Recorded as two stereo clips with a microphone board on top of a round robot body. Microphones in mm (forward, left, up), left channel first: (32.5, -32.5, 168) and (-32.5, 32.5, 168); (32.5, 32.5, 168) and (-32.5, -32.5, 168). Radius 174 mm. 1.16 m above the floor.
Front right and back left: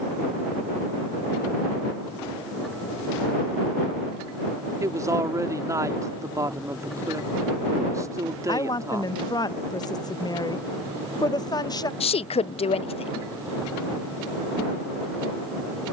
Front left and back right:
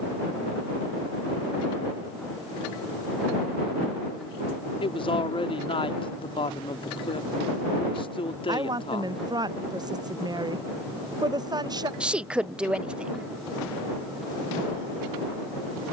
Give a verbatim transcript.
It was already night at the bottom of the cliff. Still day. I want them in front, persisted Mary. For the sun shone. She couldn't do anything.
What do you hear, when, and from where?
4.8 s a man speaking: 75° left
8.5 s a woman speaking: 90° right
12.0 s a woman speaking: 55° right